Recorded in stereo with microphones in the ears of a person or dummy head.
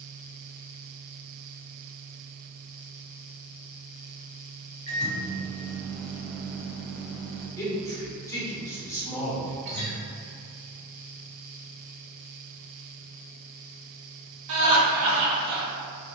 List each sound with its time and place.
4.9 s a microwave: 35° right (ahead or behind), 1.0 m
7.6 s a man speaking: 15° left (ahead or behind), 1.2 m
9.7 s a guitar: 45° right (ahead or behind), 1.9 m
14.5 s laughter: 80° right, 1.0 m